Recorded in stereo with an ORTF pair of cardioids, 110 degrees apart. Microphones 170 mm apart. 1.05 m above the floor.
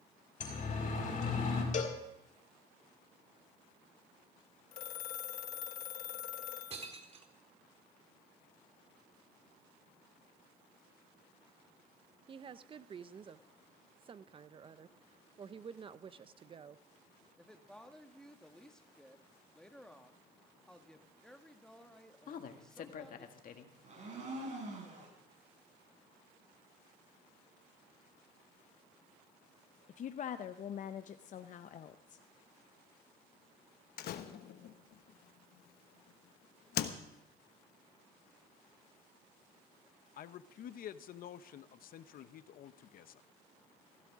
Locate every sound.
0.4 s a siren: 45° left, 6 m
1.7 s a cowbell: 45° left, 1.7 m
4.7 s a phone ringing: 60° left, 0.8 m
6.7 s breaking glass: 35° right, 1.7 m
12.3 s a woman speaking: 30° right, 0.6 m
17.4 s a woman speaking: 5° left, 1.3 m
22.3 s a woman speaking: 55° left, 1.7 m
23.8 s a blender: 40° right, 6 m
29.9 s a woman speaking: 45° left, 0.6 m
34.0 s a door slam: 70° left, 1.1 m
40.2 s a man speaking: 55° left, 0.7 m